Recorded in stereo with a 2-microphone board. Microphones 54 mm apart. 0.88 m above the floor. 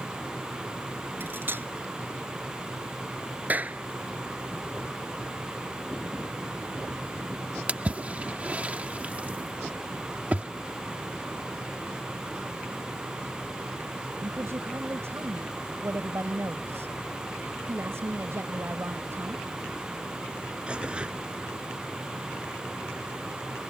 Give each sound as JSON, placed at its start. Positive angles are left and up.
{"t": 1.2, "sound": "cutlery clinking", "side_deg": -40}
{"t": 3.5, "sound": "a clap", "side_deg": -30}
{"t": 7.7, "sound": "a splash", "side_deg": -30}
{"t": 14.2, "sound": "a woman speaking", "side_deg": -55}
{"t": 20.7, "sound": "tearing paper", "side_deg": -20}